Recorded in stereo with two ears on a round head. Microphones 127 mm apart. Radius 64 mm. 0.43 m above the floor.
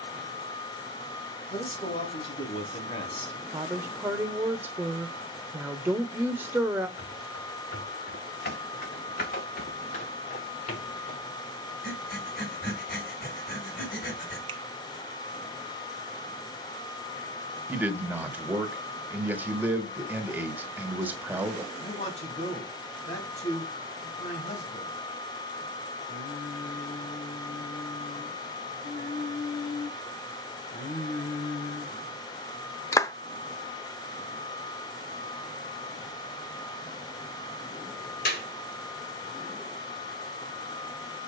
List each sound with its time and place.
1.5 s a man speaking: 40° left (ahead or behind), 4.5 m
3.5 s a woman speaking: 15° right (ahead or behind), 1.0 m
7.0 s running footsteps: 80° left, 3.5 m; by 11.2 s 45° left (ahead or behind), 3.5 m
11.8 s breathing: 75° left (ahead or behind), 5 m
14.5 s a finger snap: 35° right (ahead or behind), 1.7 m
17.7 s a man speaking: 15° right (ahead or behind), 1.6 m
21.7 s a man speaking: 50° left (ahead or behind), 3 m
26.1 s singing: 60° left (ahead or behind), 1.3 m
32.9 s a clap: 25° left (ahead or behind), 0.5 m
38.2 s a clap: 75° left (ahead or behind), 5 m